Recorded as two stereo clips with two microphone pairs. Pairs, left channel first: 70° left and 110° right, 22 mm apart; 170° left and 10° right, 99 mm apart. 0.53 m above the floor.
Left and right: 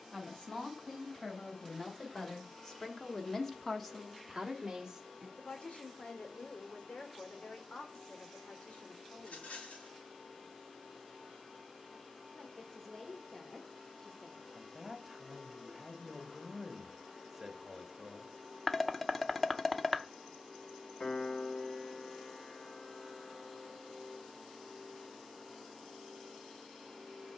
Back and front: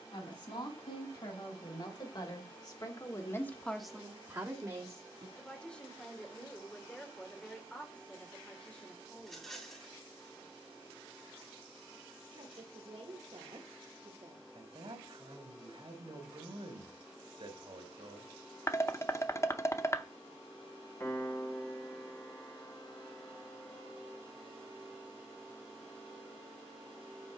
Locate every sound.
0.1 s a woman speaking: 135° left, 4.5 m; by 5.3 s 40° right, 2.0 m
5.4 s a woman speaking: 90° left, 2 m
9.2 s a rattle: 80° left, 2.5 m
12.3 s a woman speaking: 10° left, 1.5 m
14.6 s a man speaking: 30° right, 2 m
18.7 s dishes clattering: 140° left, 0.5 m
21.0 s a piano: 100° left, 1.6 m